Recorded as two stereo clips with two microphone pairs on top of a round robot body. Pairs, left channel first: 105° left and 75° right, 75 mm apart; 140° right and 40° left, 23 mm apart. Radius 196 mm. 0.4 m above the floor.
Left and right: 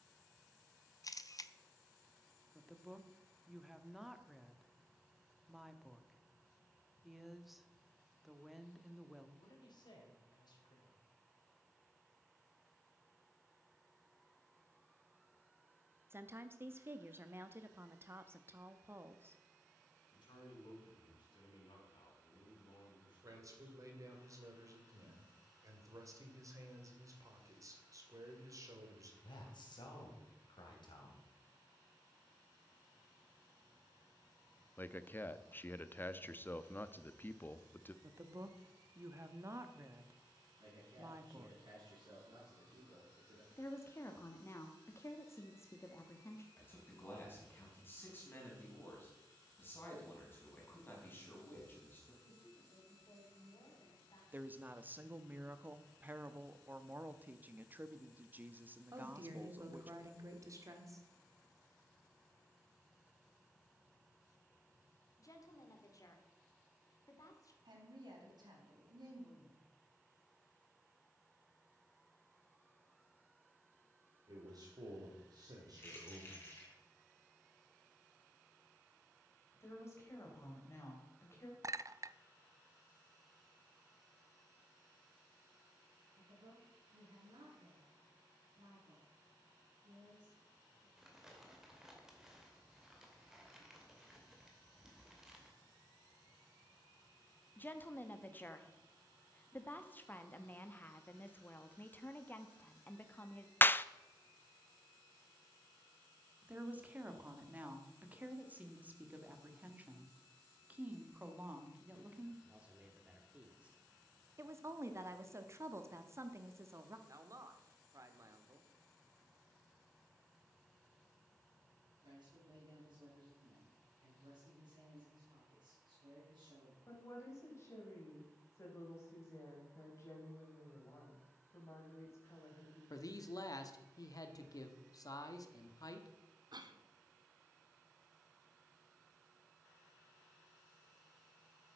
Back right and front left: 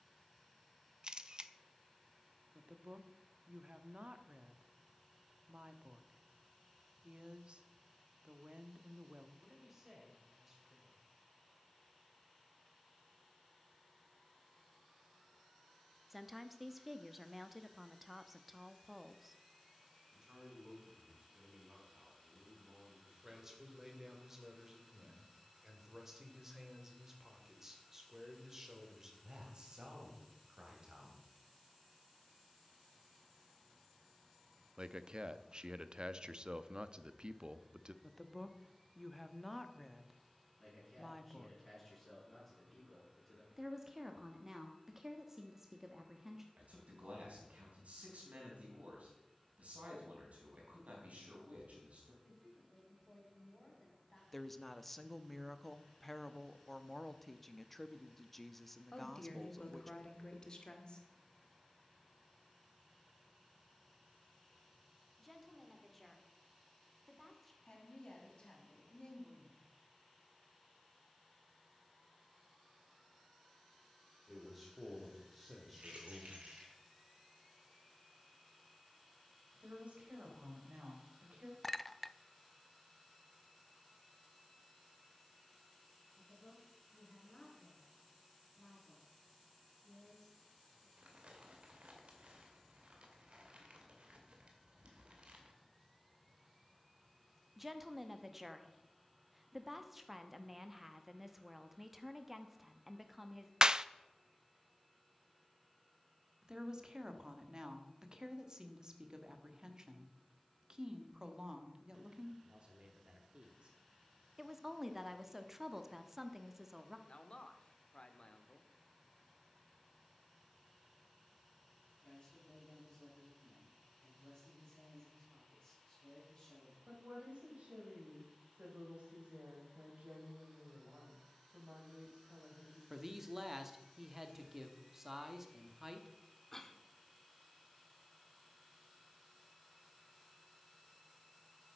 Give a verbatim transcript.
But the book you have not read, my book, is The Wind in the Willows. What did we say in the last prayer? Sometimes these figures are mounted upon the tops of tall poles. You turn and look at them, explaining not how, moving on. Francois laid down his letters again, and thrusting his hands in his pockets, squared his shoulders. That's so, cried Tom. Like a cat, she had attached herself not to the people, but to... But the book you have not read, like a cat, my she book. Had attached herself not to the people, but to the... There was care upon it now, a care that seemed to speak of apprehension. I took the glass and counted six men at the oars, besides one or two. I could not be sure which, and this... There is not a single miracle, parable, or moral teaching attributed to Jesus in the oh Gospels. Dear, you both which... cried in great distress. Gentlemen of the church, the baptism... Henrietta Temple, Niengun. It was full of sinister odors. There was care upon it now, a care... But the book you have not read, my book, is... Gentlemen of the jury, the best friend a man has in this world may turn against him and become his... There was care upon it now, a care that seemed to speak of apprehension. Keen, prolonged, yet looking... It also made the better peas. It was only that I was so troubled about something Missus O'Reilly... Alma, cried my uncle. Francois laid down his letters again, and thrusting his hands in his pockets, squared his shoulders. But what is it, chérie? Said little Suzanne, now genuinely alarmed, for Marguerite's color had been... For these last, he had to give size and height...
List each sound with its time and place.
1.0 s a camera shutter: 95° left, 0.7 m
2.5 s a woman speaking: 15° left, 1.1 m
9.4 s a man speaking: 120° left, 3.5 m
16.1 s a woman speaking: 55° right, 1.0 m
20.1 s a man speaking: 95° left, 5.5 m
23.2 s a man speaking: 35° right, 2.5 m
29.2 s a man speaking: 95° left, 3.5 m
34.8 s a man speaking: 65° left, 0.8 m
38.0 s a woman speaking: 65° right, 1.4 m
40.6 s a man speaking: 60° right, 7.5 m
43.5 s a woman speaking: 115° left, 1.5 m
46.6 s a man speaking: 45° left, 4 m
52.2 s a woman speaking: 140° left, 4 m
54.3 s a woman speaking: 95° right, 1.1 m
58.9 s a woman speaking: 110° right, 2.5 m
65.2 s a woman speaking: 140° left, 2.5 m
67.7 s a woman speaking: 95° right, 4.5 m
74.3 s a man speaking: 50° right, 2.5 m
75.8 s keys jangling: 45° left, 3.5 m
79.5 s a woman speaking: 55° left, 3.5 m
81.6 s a clink: 75° right, 0.6 m
86.2 s a woman speaking: 60° right, 7.5 m
91.0 s crumpling: 10° left, 2.5 m
97.6 s a woman speaking: 130° left, 1.4 m
103.6 s a clap: 80° left, 0.5 m
106.4 s a woman speaking: 15° right, 1.7 m
112.4 s a man speaking: straight ahead, 1.5 m
114.4 s a woman speaking: 40° right, 1.2 m
117.1 s a man speaking: 115° right, 1.4 m
122.0 s a man speaking: 85° right, 5 m
126.9 s a woman speaking: 55° left, 4 m
132.9 s a man speaking: 120° left, 1.4 m
136.5 s a cough: 75° right, 1.4 m